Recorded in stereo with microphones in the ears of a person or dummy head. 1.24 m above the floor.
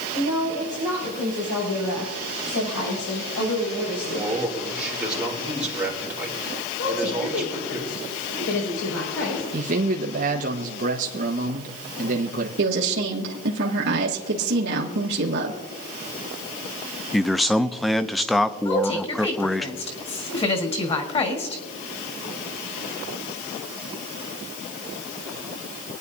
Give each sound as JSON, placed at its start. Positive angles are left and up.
{"t": 0.1, "sound": "a woman speaking", "side_deg": 65, "distance_m": 6.5}
{"t": 4.1, "sound": "a man speaking", "side_deg": -5, "distance_m": 3.5}
{"t": 6.8, "sound": "a woman speaking", "side_deg": 90, "distance_m": 5.5}
{"t": 9.5, "sound": "a man speaking", "side_deg": -45, "distance_m": 1.2}
{"t": 12.6, "sound": "a woman speaking", "side_deg": -65, "distance_m": 1.5}
{"t": 17.1, "sound": "a man speaking", "side_deg": 0, "distance_m": 0.5}
{"t": 18.6, "sound": "a woman speaking", "side_deg": 30, "distance_m": 1.6}